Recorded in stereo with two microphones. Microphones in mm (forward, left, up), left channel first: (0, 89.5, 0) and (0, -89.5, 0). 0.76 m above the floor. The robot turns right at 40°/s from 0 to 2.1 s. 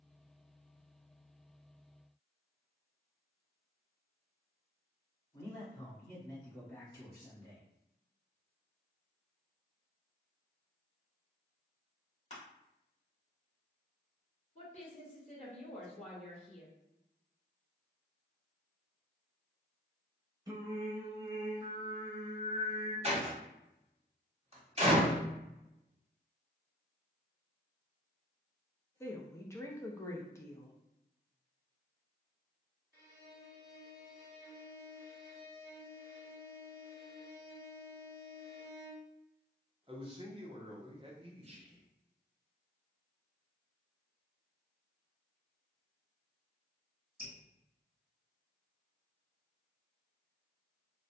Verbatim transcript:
When he left home, he had meant to go back to her someday. What business is it of yours why we're here? They only drink a great deal. Oh, singularly at Idishiki.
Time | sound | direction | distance
5.3 | a man speaking | 25° left (ahead or behind) | 1.9 m
12.3 | crushing | 40° left (ahead or behind) | 1.4 m
14.6 | a woman speaking | 45° left (ahead or behind) | 2.0 m
20.5 | singing | 20° right (ahead or behind) | 0.7 m
23.0 | a door slam | 35° right (ahead or behind) | 1.2 m
29.0 | a woman speaking | 15° left (ahead or behind) | 0.6 m
32.9 | a violin | 20° right (ahead or behind) | 1.0 m
39.9 | a man speaking | 30° right (ahead or behind) | 0.8 m
41.4 | whispering | 35° right (ahead or behind) | 1.0 m
47.2 | dripping | 50° right (ahead or behind) | 1.4 m